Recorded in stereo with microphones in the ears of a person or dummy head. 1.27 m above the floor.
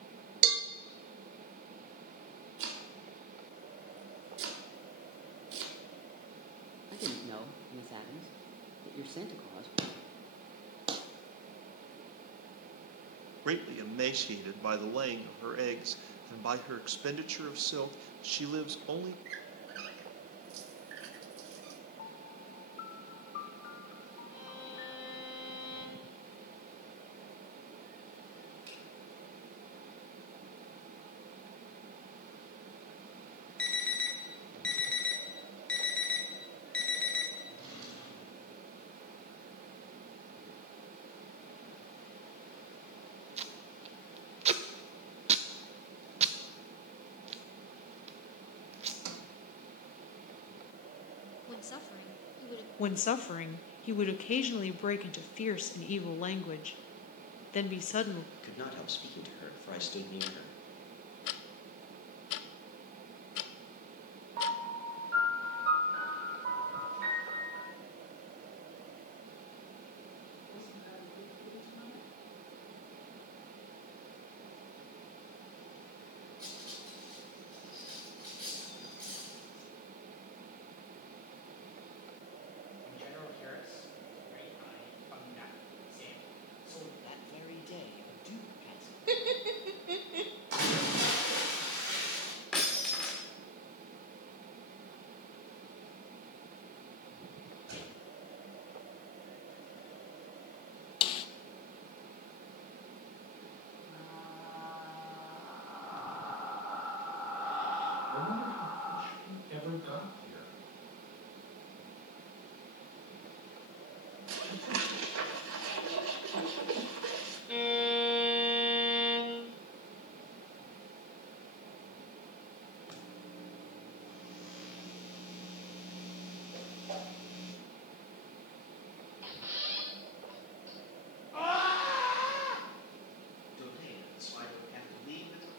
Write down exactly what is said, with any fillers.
I didn't know, Miss Adams, that you're Santa Claus. Greatly emaciated by the laying of her eggs and by her expenditure of silk, she lives only... When suffering, he would occasionally break into fierce and evil language, then be suddenly... I could not help speaking to her, for I stood near her. Got here.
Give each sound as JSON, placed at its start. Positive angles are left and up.
{"t": 0.4, "sound": "a cowbell", "side_deg": -60, "distance_m": 1.1}
{"t": 2.6, "sound": "chopping", "side_deg": -65, "distance_m": 1.3}
{"t": 6.9, "sound": "a man speaking", "side_deg": -25, "distance_m": 0.8}
{"t": 9.8, "sound": "an explosion", "side_deg": -30, "distance_m": 0.8}
{"t": 13.4, "sound": "a man speaking", "side_deg": -75, "distance_m": 0.6}
{"t": 19.2, "sound": "a squeak", "side_deg": -60, "distance_m": 0.6}
{"t": 22.0, "sound": "a piano", "side_deg": 55, "distance_m": 0.9}
{"t": 24.3, "sound": "a violin", "side_deg": -10, "distance_m": 2.5}
{"t": 28.7, "sound": "a finger snap", "side_deg": -85, "distance_m": 5.5}
{"t": 33.6, "sound": "an alarm", "side_deg": 5, "distance_m": 1.2}
{"t": 37.5, "sound": "a drawer", "side_deg": -85, "distance_m": 5.5}
{"t": 43.4, "sound": "tape being pulled", "side_deg": -35, "distance_m": 0.5}
{"t": 49.0, "sound": "a sliding door", "side_deg": -80, "distance_m": 1.0}
{"t": 51.5, "sound": "a woman speaking", "side_deg": 20, "distance_m": 0.8}
{"t": 52.8, "sound": "a woman speaking", "side_deg": 40, "distance_m": 0.6}
{"t": 58.3, "sound": "a man speaking", "side_deg": 45, "distance_m": 1.7}
{"t": 60.2, "sound": "ticking", "side_deg": 65, "distance_m": 0.5}
{"t": 64.4, "sound": "a piano", "side_deg": -55, "distance_m": 3.0}
{"t": 70.5, "sound": "a woman speaking", "side_deg": -75, "distance_m": 4.5}
{"t": 76.4, "sound": "cutlery clinking", "side_deg": -20, "distance_m": 4.5}
{"t": 82.8, "sound": "a man speaking", "side_deg": 5, "distance_m": 4.0}
{"t": 87.0, "sound": "a man speaking", "side_deg": 35, "distance_m": 1.0}
{"t": 89.1, "sound": "laughter", "side_deg": -45, "distance_m": 1.0}
{"t": 90.5, "sound": "a splash", "side_deg": -55, "distance_m": 4.0}
{"t": 92.5, "sound": "breaking glass", "side_deg": 5, "distance_m": 1.7}
{"t": 97.7, "sound": "a door slam", "side_deg": -90, "distance_m": 5.5}
{"t": 101.0, "sound": "a snare drum", "side_deg": 35, "distance_m": 0.5}
{"t": 103.9, "sound": "frying", "side_deg": -5, "distance_m": 3.5}
{"t": 108.1, "sound": "a man speaking", "side_deg": -60, "distance_m": 4.0}
{"t": 114.3, "sound": "dishes clattering", "side_deg": -75, "distance_m": 1.1}
{"t": 117.5, "sound": "a violin", "side_deg": -5, "distance_m": 0.9}
{"t": 122.9, "sound": "a microwave", "side_deg": -10, "distance_m": 5.0}
{"t": 126.5, "sound": "a whoosh", "side_deg": -45, "distance_m": 1.7}
{"t": 129.2, "sound": "a squeak", "side_deg": -10, "distance_m": 1.1}
{"t": 131.3, "sound": "a scream", "side_deg": 0, "distance_m": 1.8}
{"t": 133.6, "sound": "a man speaking", "side_deg": 55, "distance_m": 2.5}